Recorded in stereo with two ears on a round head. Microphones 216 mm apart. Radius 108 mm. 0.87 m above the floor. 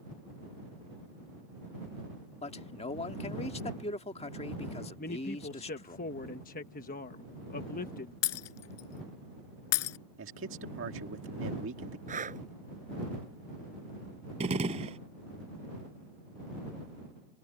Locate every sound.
2.4 s a man speaking: 25° left (ahead or behind)
5.0 s a man speaking: 35° left (ahead or behind)
8.2 s breaking glass: 65° left (ahead or behind)
10.2 s a man speaking: 55° right (ahead or behind)
12.1 s breathing: 30° right (ahead or behind)
14.4 s a gunshot: 25° right (ahead or behind)